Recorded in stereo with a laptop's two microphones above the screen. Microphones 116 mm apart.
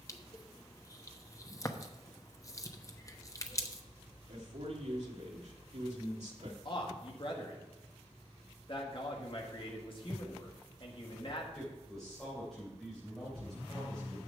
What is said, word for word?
At forty years of age, he was an inspector. Ah, ye brethren, that God whom I created was human work and human matter. The solitude these mountains promised me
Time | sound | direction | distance
0.1 | crushing | 30° left (ahead or behind) | 1.0 m
4.3 | a man speaking | 75° right (ahead or behind) | 2.5 m
6.7 | a man speaking | 45° left (ahead or behind) | 1.5 m
11.5 | a man speaking | centre (ahead or behind) | 3.5 m